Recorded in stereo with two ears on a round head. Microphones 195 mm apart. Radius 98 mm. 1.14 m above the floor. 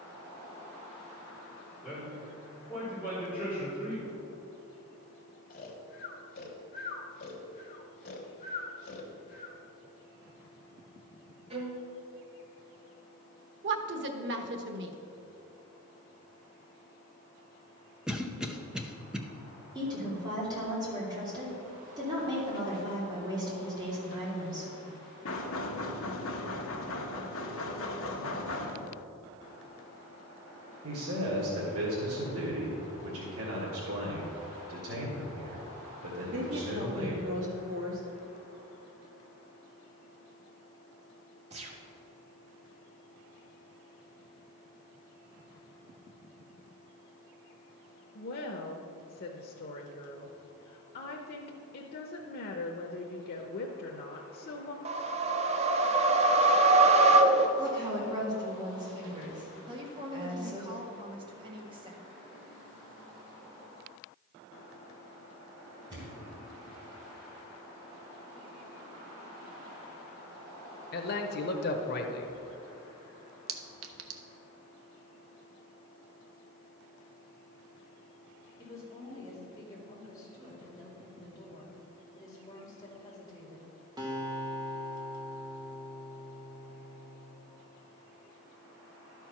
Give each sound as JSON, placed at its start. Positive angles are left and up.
{"t": 1.8, "sound": "a man speaking", "side_deg": -10, "distance_m": 3.0}
{"t": 5.5, "sound": "snoring", "side_deg": 40, "distance_m": 1.2}
{"t": 11.5, "sound": "a violin", "side_deg": -25, "distance_m": 1.2}
{"t": 13.6, "sound": "a woman speaking", "side_deg": -55, "distance_m": 1.0}
{"t": 18.1, "sound": "a cough", "side_deg": -5, "distance_m": 0.7}
{"t": 19.8, "sound": "a woman speaking", "side_deg": -20, "distance_m": 2.5}
{"t": 25.2, "sound": "knocking", "side_deg": 65, "distance_m": 1.2}
{"t": 30.8, "sound": "a man speaking", "side_deg": -75, "distance_m": 1.6}
{"t": 36.3, "sound": "a woman speaking", "side_deg": -60, "distance_m": 2.5}
{"t": 41.5, "sound": "a gunshot", "side_deg": -30, "distance_m": 1.0}
{"t": 48.1, "sound": "a woman speaking", "side_deg": 45, "distance_m": 0.7}
{"t": 54.9, "sound": "a whoosh", "side_deg": -30, "distance_m": 0.6}
{"t": 57.6, "sound": "a woman speaking", "side_deg": -20, "distance_m": 2.0}
{"t": 59.7, "sound": "a woman speaking", "side_deg": -25, "distance_m": 1.3}
{"t": 65.9, "sound": "a thud", "side_deg": -20, "distance_m": 3.0}
{"t": 70.9, "sound": "a man speaking", "side_deg": 50, "distance_m": 0.9}
{"t": 73.5, "sound": "a clink", "side_deg": -60, "distance_m": 0.7}
{"t": 78.6, "sound": "a woman speaking", "side_deg": 15, "distance_m": 2.5}
{"t": 84.0, "sound": "a guitar", "side_deg": -20, "distance_m": 1.3}